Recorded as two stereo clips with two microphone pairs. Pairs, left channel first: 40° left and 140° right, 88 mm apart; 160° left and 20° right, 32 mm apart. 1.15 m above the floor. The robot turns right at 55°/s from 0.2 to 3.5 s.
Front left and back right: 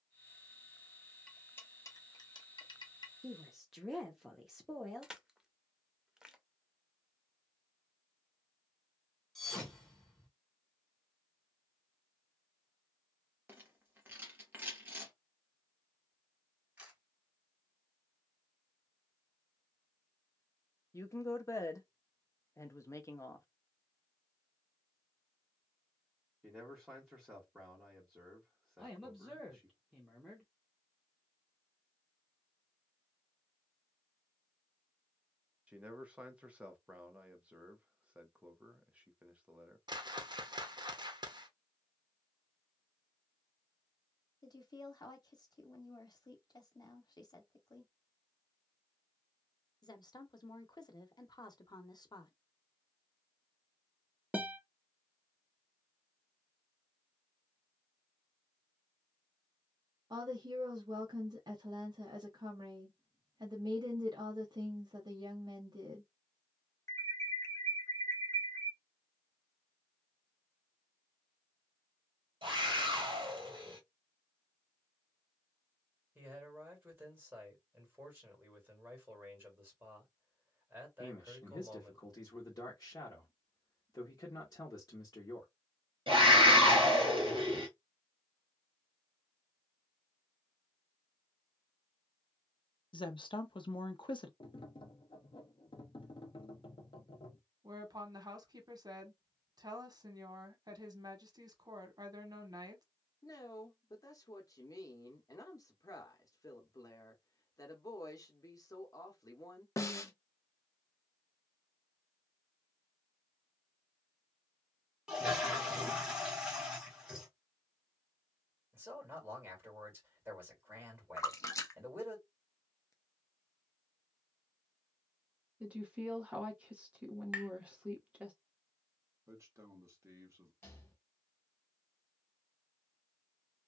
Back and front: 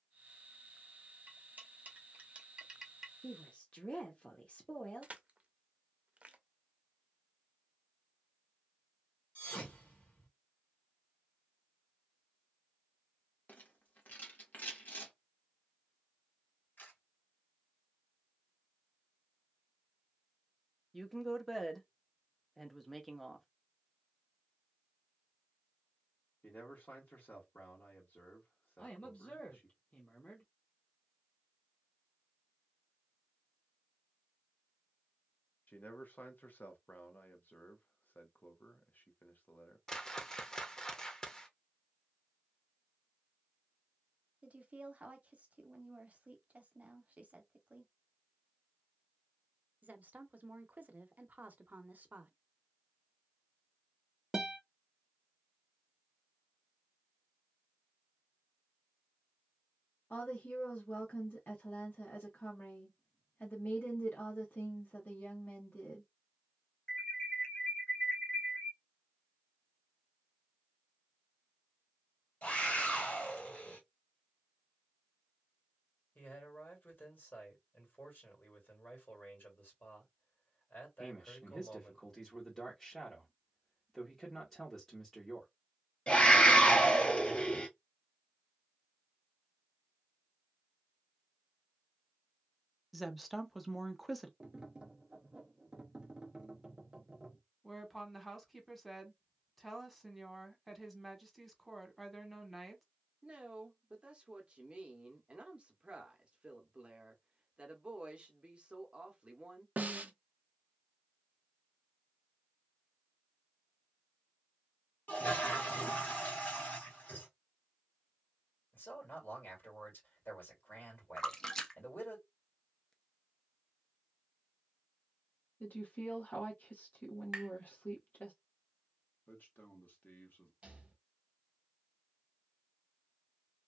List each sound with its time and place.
1.3 s cutlery clinking: 35° right, 0.8 m; by 3.1 s 65° left, 0.8 m
3.2 s a woman speaking: 120° left, 0.8 m; by 5.1 s 135° left, 0.8 m
5.0 s crushing: 55° right, 0.5 m
9.3 s a thud: 130° left, 1.4 m
13.5 s a rattle: 155° left, 1.1 m
16.8 s a camera shutter: 150° left, 2.0 m
20.9 s a woman speaking: 75° left, 0.6 m
26.4 s a man speaking: 150° left, 1.4 m
28.8 s a man speaking: 135° left, 0.9 m
35.7 s a man speaking: 145° left, 0.9 m
39.9 s a whoosh: 130° right, 0.6 m
44.4 s a woman speaking: 10° left, 0.9 m
49.8 s a woman speaking: 5° left, 0.7 m
54.3 s a guitar: 75° right, 0.7 m
60.1 s a woman speaking: 175° right, 0.8 m
66.9 s an alarm: 100° left, 0.8 m
72.4 s a scream: 160° right, 1.6 m
76.2 s a man speaking: 155° left, 1.8 m
81.0 s a man speaking: 75° left, 1.0 m
86.1 s a scream: 145° right, 1.6 m
92.9 s a woman speaking: 65° left, 0.6 m
94.4 s tapping: 35° left, 0.6 m
97.6 s a woman speaking: 115° right, 0.9 m
103.2 s a woman speaking: 15° left, 0.8 m
109.8 s a snare drum: 5° right, 0.6 m
115.1 s a toilet flushing: 140° left, 1.3 m
118.7 s a man speaking: 155° left, 1.8 m
121.2 s a splash: 90° left, 0.6 m
125.6 s a woman speaking: 145° left, 1.1 m
127.3 s tapping: 70° right, 0.5 m
129.3 s a man speaking: 165° left, 1.2 m
130.6 s a rattle: 5° right, 1.2 m